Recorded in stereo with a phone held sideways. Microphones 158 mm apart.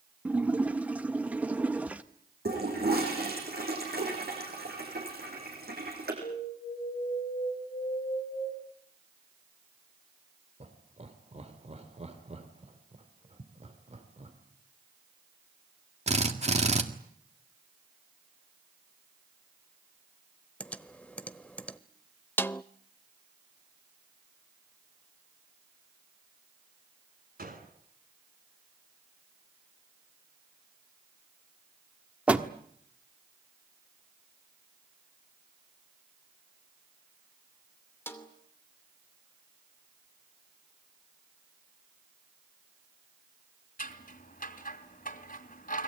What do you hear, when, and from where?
0.2 s a splash: 10° right (ahead or behind), 1.1 m
2.5 s a toilet flushing: 80° right, 8 m
6.2 s an alarm: 70° left (ahead or behind), 7.5 m
10.6 s laughter: 45° right (ahead or behind), 3 m
16.1 s a drill: 45° right (ahead or behind), 1.9 m
20.6 s typing on a keyboard: 10° left (ahead or behind), 1.1 m
22.4 s a snare drum: 15° left (ahead or behind), 0.6 m
27.4 s a gunshot: 65° right (ahead or behind), 3 m
32.3 s a door slam: 10° right (ahead or behind), 1.4 m
38.1 s a snare drum: 15° left (ahead or behind), 2.5 m
43.8 s scissors: 65° left (ahead or behind), 2.5 m